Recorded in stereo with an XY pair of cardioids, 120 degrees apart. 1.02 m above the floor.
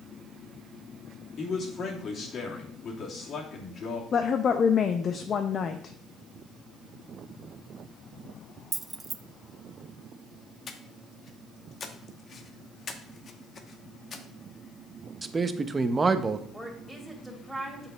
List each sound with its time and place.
1.4 s a man speaking: 50° left, 2.5 m
4.1 s a woman speaking: 45° left, 0.7 m
8.7 s keys jangling: 25° right, 0.5 m
10.7 s breathing: 40° left, 1.1 m
15.2 s a man speaking: 25° right, 0.7 m
16.5 s a woman speaking: straight ahead, 2.5 m